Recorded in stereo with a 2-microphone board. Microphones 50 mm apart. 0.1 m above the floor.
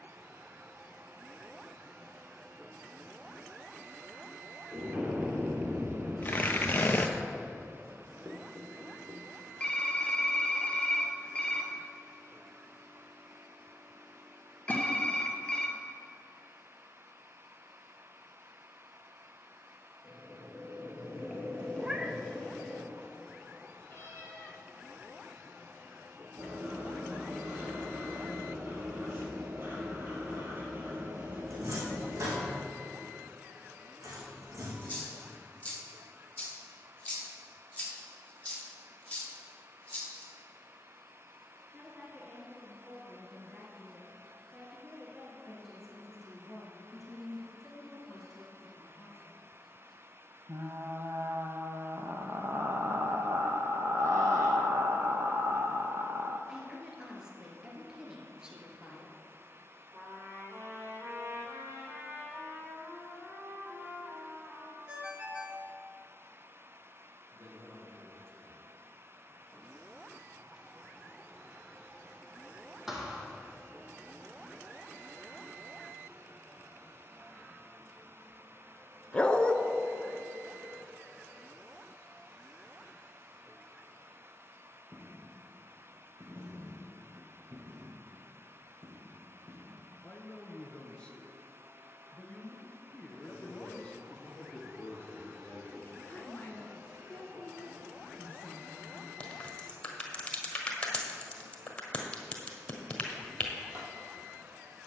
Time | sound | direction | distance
4.7 | an explosion | 35° right (ahead or behind) | 2 m
6.2 | tearing paper | 35° left (ahead or behind) | 0.9 m
8.2 | knocking | 55° right (ahead or behind) | 2.5 m
9.6 | typing on a keyboard | 20° left (ahead or behind) | 1.0 m
14.7 | a splash | 40° left (ahead or behind) | 1.7 m
20.0 | boiling | 15° left (ahead or behind) | 3 m
21.8 | a cat meowing | 20° right (ahead or behind) | 0.9 m
23.9 | a cat meowing | 50° left (ahead or behind) | 1.7 m
26.4 | writing | 40° right (ahead or behind) | 3 m
31.5 | a cupboard door | 70° right (ahead or behind) | 3.5 m
34.8 | a dropped coin | 25° left (ahead or behind) | 4 m
41.7 | a woman speaking | 20° right (ahead or behind) | 1.5 m
45.5 | a woman speaking | centre (ahead or behind) | 2 m
50.5 | frying | 70° right (ahead or behind) | 1.2 m
56.5 | a woman speaking | 10° right (ahead or behind) | 2 m
59.9 | a trumpet | 60° right (ahead or behind) | 3 m
64.9 | a ringtone | 20° right (ahead or behind) | 1.3 m
67.3 | a man speaking | 50° right (ahead or behind) | 3 m
72.9 | a thud | 5° right (ahead or behind) | 1.4 m
79.1 | a dog barking | 20° left (ahead or behind) | 0.6 m
84.9 | a dropped coin | 40° right (ahead or behind) | 3 m
90.0 | a man speaking | 20° left (ahead or behind) | 1.2 m
93.3 | a man speaking | 40° left (ahead or behind) | 2.5 m
96.1 | a woman speaking | 40° left (ahead or behind) | 1.8 m
99.2 | a crack | 25° left (ahead or behind) | 1.5 m
103.7 | a clap | 40° right (ahead or behind) | 2.5 m